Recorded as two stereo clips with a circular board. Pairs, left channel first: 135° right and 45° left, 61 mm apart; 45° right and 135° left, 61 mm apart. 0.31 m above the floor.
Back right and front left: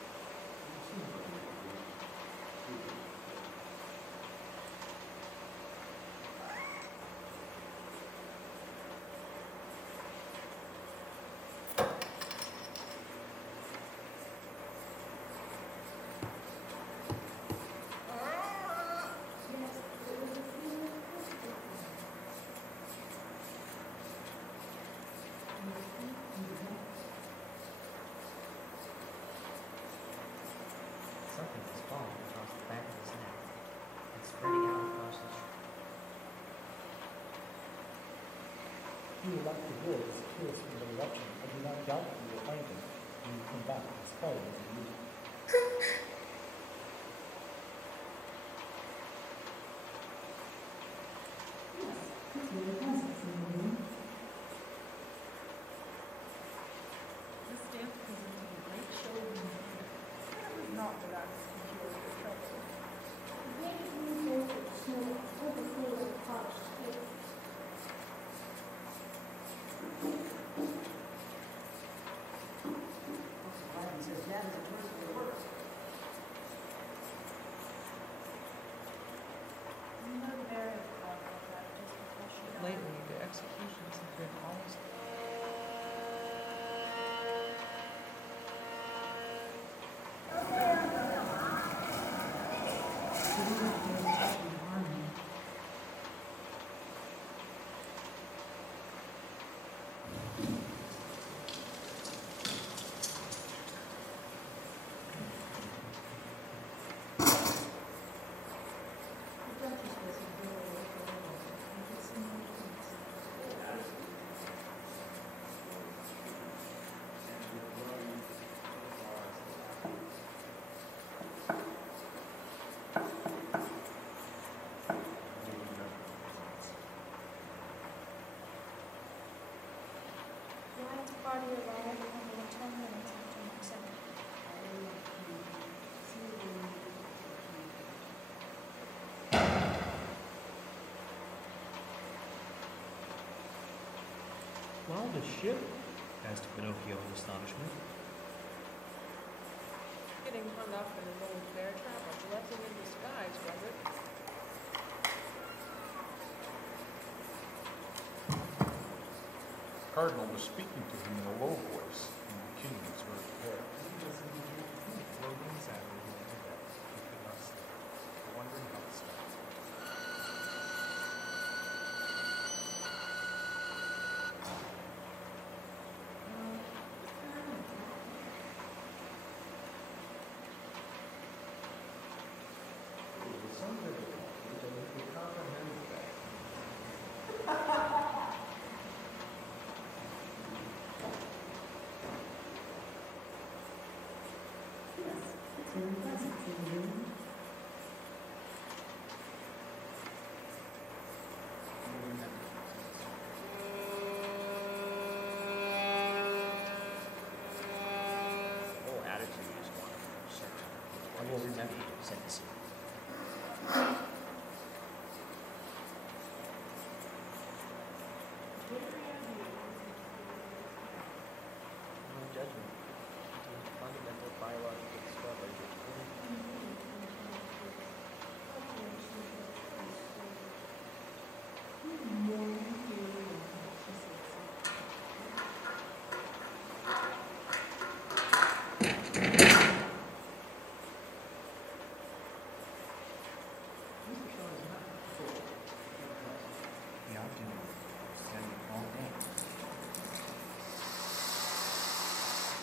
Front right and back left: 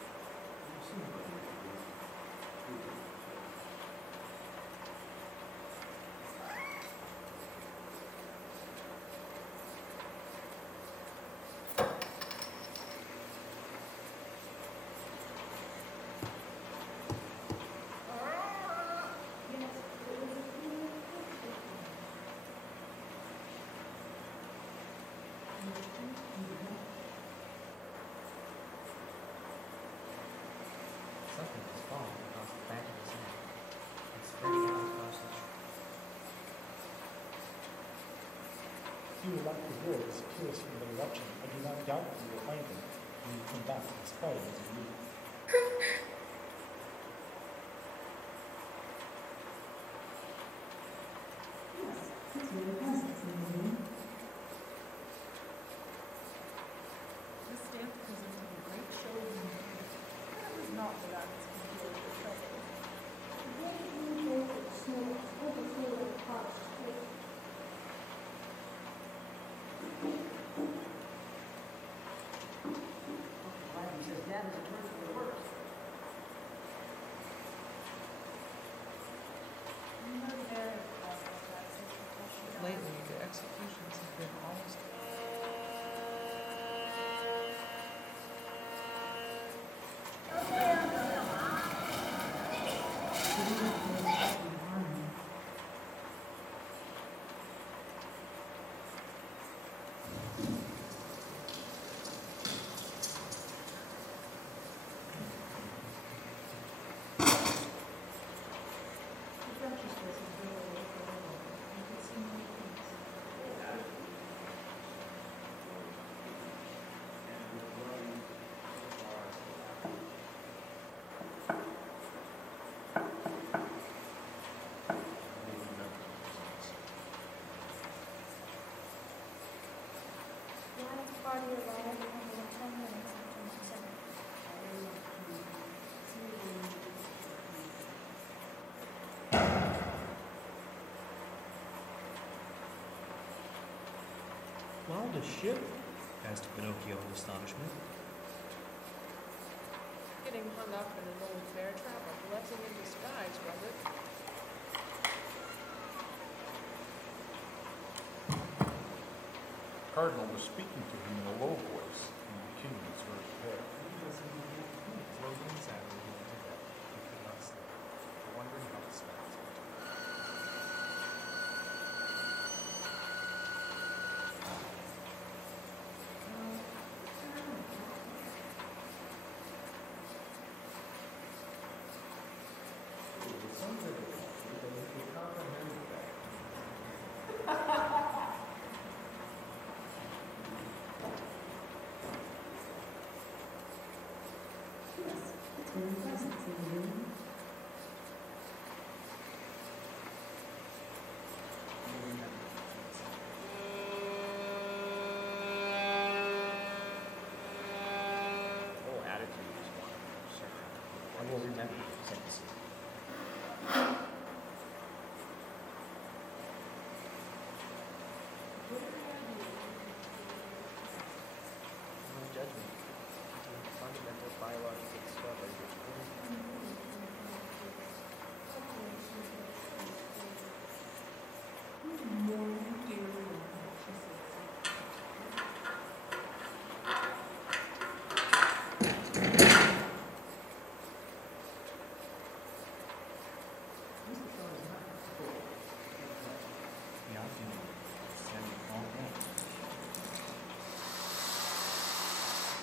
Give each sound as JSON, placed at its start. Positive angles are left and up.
{"t": 0.6, "sound": "a man speaking", "azimuth_deg": 60, "distance_m": 3.0}
{"t": 6.4, "sound": "a cat meowing", "azimuth_deg": 65, "distance_m": 0.5}
{"t": 11.7, "sound": "a clink", "azimuth_deg": -5, "distance_m": 0.6}
{"t": 16.2, "sound": "a thud", "azimuth_deg": -15, "distance_m": 0.7}
{"t": 18.1, "sound": "crying", "azimuth_deg": 130, "distance_m": 1.3}
{"t": 19.4, "sound": "a woman speaking", "azimuth_deg": 10, "distance_m": 5.5}
{"t": 25.6, "sound": "a woman speaking", "azimuth_deg": -20, "distance_m": 9.0}
{"t": 31.3, "sound": "a man speaking", "azimuth_deg": 175, "distance_m": 1.3}
{"t": 34.4, "sound": "a piano", "azimuth_deg": 110, "distance_m": 1.2}
{"t": 39.2, "sound": "a man speaking", "azimuth_deg": -160, "distance_m": 1.6}
{"t": 45.5, "sound": "a gasp", "azimuth_deg": -165, "distance_m": 0.8}
{"t": 51.7, "sound": "a woman speaking", "azimuth_deg": -10, "distance_m": 9.0}
{"t": 57.5, "sound": "a woman speaking", "azimuth_deg": 100, "distance_m": 1.4}
{"t": 63.4, "sound": "a woman speaking", "azimuth_deg": -15, "distance_m": 9.0}
{"t": 69.8, "sound": "knocking", "azimuth_deg": 25, "distance_m": 3.5}
{"t": 73.4, "sound": "a man speaking", "azimuth_deg": 70, "distance_m": 2.5}
{"t": 80.0, "sound": "a woman speaking", "azimuth_deg": 0, "distance_m": 2.0}
{"t": 82.5, "sound": "a woman speaking", "azimuth_deg": -105, "distance_m": 0.9}
{"t": 84.9, "sound": "a violin", "azimuth_deg": 10, "distance_m": 5.5}
{"t": 90.3, "sound": "a sneeze", "azimuth_deg": -140, "distance_m": 1.3}
{"t": 93.4, "sound": "a woman speaking", "azimuth_deg": 135, "distance_m": 3.0}
{"t": 100.0, "sound": "running footsteps", "azimuth_deg": 110, "distance_m": 5.5}
{"t": 105.8, "sound": "a pop", "azimuth_deg": -125, "distance_m": 1.1}
{"t": 109.5, "sound": "a woman speaking", "azimuth_deg": 55, "distance_m": 3.5}
{"t": 113.3, "sound": "a man speaking", "azimuth_deg": 70, "distance_m": 6.0}
{"t": 119.8, "sound": "knocking", "azimuth_deg": 70, "distance_m": 1.2}
{"t": 125.3, "sound": "a man speaking", "azimuth_deg": -110, "distance_m": 1.8}
{"t": 130.8, "sound": "a woman speaking", "azimuth_deg": -20, "distance_m": 1.4}
{"t": 134.4, "sound": "a woman speaking", "azimuth_deg": 5, "distance_m": 2.5}
{"t": 139.3, "sound": "a door slam", "azimuth_deg": -40, "distance_m": 0.7}
{"t": 144.9, "sound": "a man speaking", "azimuth_deg": -160, "distance_m": 0.9}
{"t": 150.2, "sound": "a woman speaking", "azimuth_deg": -145, "distance_m": 0.9}
{"t": 153.8, "sound": "a squeak", "azimuth_deg": 85, "distance_m": 0.6}
{"t": 159.9, "sound": "a man speaking", "azimuth_deg": -80, "distance_m": 1.1}
{"t": 163.8, "sound": "a man speaking", "azimuth_deg": 95, "distance_m": 4.5}
{"t": 165.1, "sound": "a man speaking", "azimuth_deg": -175, "distance_m": 0.9}
{"t": 169.7, "sound": "a violin", "azimuth_deg": 145, "distance_m": 0.8}
{"t": 174.4, "sound": "a gunshot", "azimuth_deg": 65, "distance_m": 6.0}
{"t": 176.2, "sound": "a woman speaking", "azimuth_deg": -90, "distance_m": 6.0}
{"t": 183.1, "sound": "a man speaking", "azimuth_deg": -80, "distance_m": 1.5}
{"t": 186.2, "sound": "laughter", "azimuth_deg": -100, "distance_m": 2.5}
{"t": 191.0, "sound": "a gunshot", "azimuth_deg": -55, "distance_m": 4.5}
{"t": 195.0, "sound": "a woman speaking", "azimuth_deg": 105, "distance_m": 5.0}
{"t": 201.8, "sound": "a man speaking", "azimuth_deg": 105, "distance_m": 2.5}
{"t": 203.4, "sound": "a violin", "azimuth_deg": 40, "distance_m": 5.0}
{"t": 208.7, "sound": "a man speaking", "azimuth_deg": 125, "distance_m": 0.9}
{"t": 211.2, "sound": "a man speaking", "azimuth_deg": -35, "distance_m": 1.3}
{"t": 213.1, "sound": "sawing", "azimuth_deg": -115, "distance_m": 3.5}
{"t": 218.6, "sound": "a woman speaking", "azimuth_deg": -15, "distance_m": 8.5}
{"t": 222.0, "sound": "a man speaking", "azimuth_deg": 45, "distance_m": 0.9}
{"t": 226.2, "sound": "a woman speaking", "azimuth_deg": -30, "distance_m": 8.5}
{"t": 231.8, "sound": "a woman speaking", "azimuth_deg": -150, "distance_m": 3.5}
{"t": 234.6, "sound": "scissors", "azimuth_deg": -145, "distance_m": 1.3}
{"t": 238.8, "sound": "a rattle", "azimuth_deg": 125, "distance_m": 0.8}
{"t": 244.1, "sound": "a man speaking", "azimuth_deg": -65, "distance_m": 2.5}
{"t": 247.1, "sound": "a man speaking", "azimuth_deg": 95, "distance_m": 1.8}
{"t": 249.2, "sound": "dripping", "azimuth_deg": -85, "distance_m": 3.5}
{"t": 250.6, "sound": "a drill", "azimuth_deg": 65, "distance_m": 6.0}